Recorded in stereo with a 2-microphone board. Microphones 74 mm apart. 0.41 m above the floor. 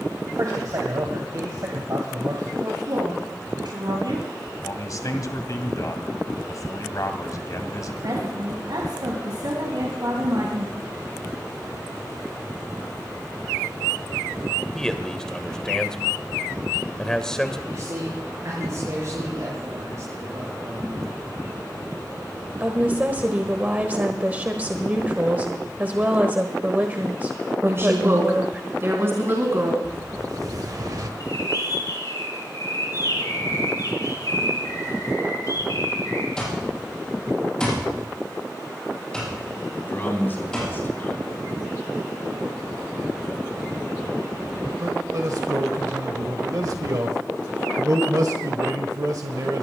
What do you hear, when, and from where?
0.4 s a man speaking: 60° right (ahead or behind), 2.5 m
2.6 s a woman speaking: 80° right, 8.5 m
4.6 s a man speaking: 50° left (ahead or behind), 2 m
8.0 s a woman speaking: 65° right (ahead or behind), 3.5 m
14.8 s a man speaking: 10° left (ahead or behind), 1.6 m
17.7 s a man speaking: 45° right (ahead or behind), 6 m
22.6 s a woman speaking: 25° right (ahead or behind), 1.4 m
27.6 s a woman speaking: 35° right (ahead or behind), 5.5 m
29.8 s an explosion: 55° right (ahead or behind), 1.3 m
31.2 s a bird: 60° left (ahead or behind), 6.5 m
36.4 s an alarm clock: 10° left (ahead or behind), 8.5 m
39.8 s a man speaking: 30° left (ahead or behind), 3.5 m
44.8 s a man speaking: 55° right (ahead or behind), 1.4 m